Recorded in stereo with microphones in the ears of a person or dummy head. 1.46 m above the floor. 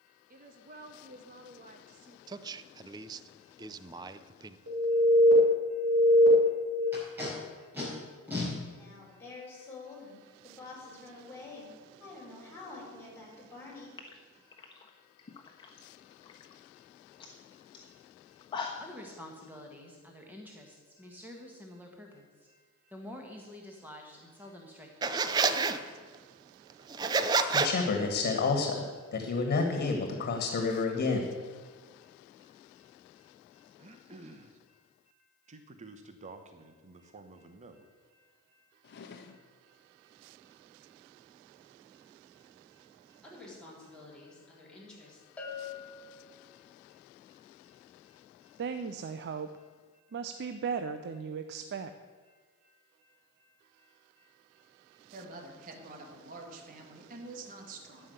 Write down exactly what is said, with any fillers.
It is well he is not alive to see. Such, at least, is my opinion. Now, there's Soul. The boss has run away. I don't know how I can get back to Barney. Other responsibilities, other interests, may serve a similar purpose, though more easily dislodged and seldom strike the The shepherd had said also that he would not be able to cross the river again. She produced a document in the form of a note. Other responsibilities, other interests. Things, I hope, must be better than you expect. Their mother had brought up a large family and was not strong.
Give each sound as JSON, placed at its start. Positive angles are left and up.
{"t": 0.3, "sound": "a woman speaking", "side_deg": -40, "distance_m": 0.9}
{"t": 2.3, "sound": "a man speaking", "side_deg": -25, "distance_m": 0.6}
{"t": 4.7, "sound": "an alarm", "side_deg": -70, "distance_m": 3.0}
{"t": 6.9, "sound": "tape being pulled", "side_deg": -10, "distance_m": 4.5}
{"t": 8.8, "sound": "a woman speaking", "side_deg": 15, "distance_m": 4.5}
{"t": 14.0, "sound": "a gasp", "side_deg": 30, "distance_m": 1.1}
{"t": 18.8, "sound": "a woman speaking", "side_deg": -10, "distance_m": 1.6}
{"t": 25.0, "sound": "a zipper", "side_deg": -20, "distance_m": 0.6}
{"t": 27.5, "sound": "a man speaking", "side_deg": 55, "distance_m": 1.5}
{"t": 33.8, "sound": "throat clearing", "side_deg": -40, "distance_m": 0.9}
{"t": 35.5, "sound": "a man speaking", "side_deg": -35, "distance_m": 0.9}
{"t": 38.8, "sound": "a drawer", "side_deg": 60, "distance_m": 1.1}
{"t": 43.2, "sound": "a woman speaking", "side_deg": 5, "distance_m": 4.5}
{"t": 45.4, "sound": "a bell", "side_deg": 5, "distance_m": 1.9}
{"t": 48.6, "sound": "a woman speaking", "side_deg": -65, "distance_m": 0.5}
{"t": 55.1, "sound": "a woman speaking", "side_deg": -50, "distance_m": 2.0}